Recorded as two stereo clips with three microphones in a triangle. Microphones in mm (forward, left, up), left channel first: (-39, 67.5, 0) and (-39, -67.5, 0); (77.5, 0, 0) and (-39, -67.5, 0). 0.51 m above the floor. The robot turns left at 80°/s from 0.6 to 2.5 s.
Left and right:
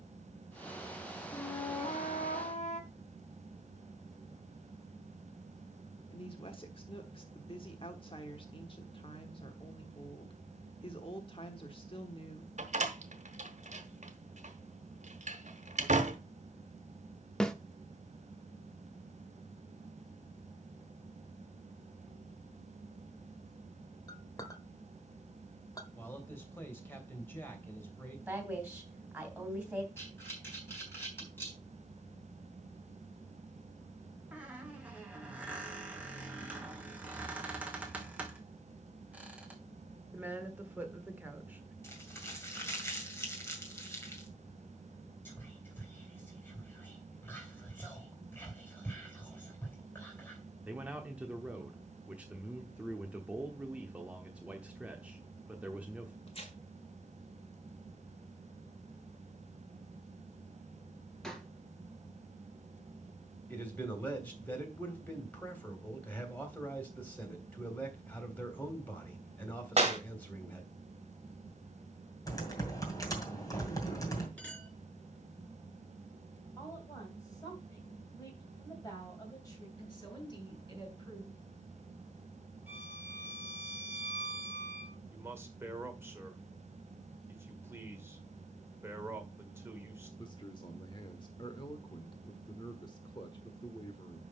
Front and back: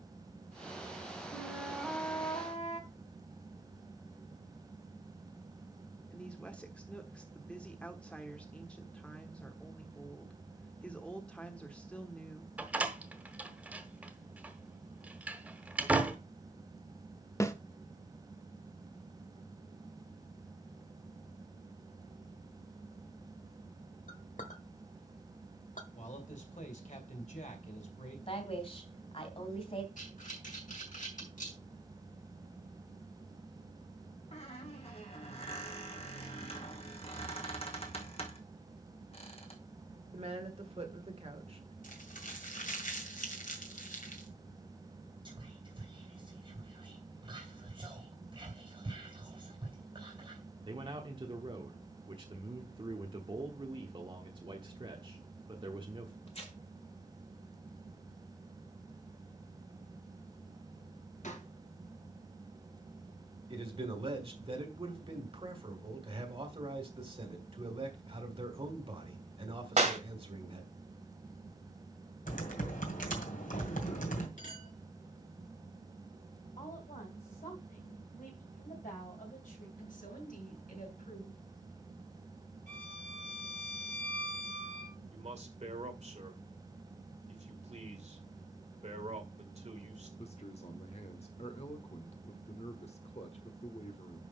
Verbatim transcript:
In these Wessex nooks, the busy outsider's ancient times are only old. His old times are still new. While at this place, Captain Jack and his brave... If I wish, I only say... The man at the foot of the couch. They went out into the road, which the moon threw into bold relief along its white stretch, but there was no... It has been alleged that it would have been preferable to have authorized the Senate to elect out of their own body an officer answering that. All at once, something leaped from the bough of a tree. And so indeed it had proved. You must bear up, sir. If you please, bear up until you... Blisters on the hands are eloquent with the nervous clutch of the waverer.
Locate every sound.
1.3 s a flute: 160° left, 1.7 m; by 2.8 s 65° left, 1.7 m
6.1 s a woman speaking: 105° left, 1.2 m
12.6 s a door slam: 70° right, 1.4 m
17.4 s a snare drum: 10° left, 0.9 m
24.1 s a clink: 30° left, 1.1 m
25.9 s a man speaking: 15° left, 2.5 m
28.3 s a woman speaking: 10° right, 3 m
30.0 s breathing: 15° left, 4 m
34.3 s a squeak: 10° right, 1.3 m
40.1 s a woman speaking: 165° right, 1.9 m
41.8 s crumpling: 20° left, 2 m
45.2 s whispering: 165° left, 3 m
50.6 s a man speaking: 165° right, 1.1 m
56.3 s tearing paper: 55° left, 1.9 m
61.2 s a pop: 5° left, 1.7 m
63.5 s a man speaking: 165° left, 3 m
69.8 s a clap: 125° right, 2.5 m
72.3 s typing on a keyboard: 25° left, 2.5 m
74.4 s a clink: 10° left, 4 m
76.6 s a woman speaking: 30° left, 2.5 m
79.8 s a woman speaking: 30° left, 5 m
82.7 s a violin: 165° right, 2.5 m
85.1 s a man speaking: 160° right, 2 m
90.2 s a man speaking: 45° left, 1.2 m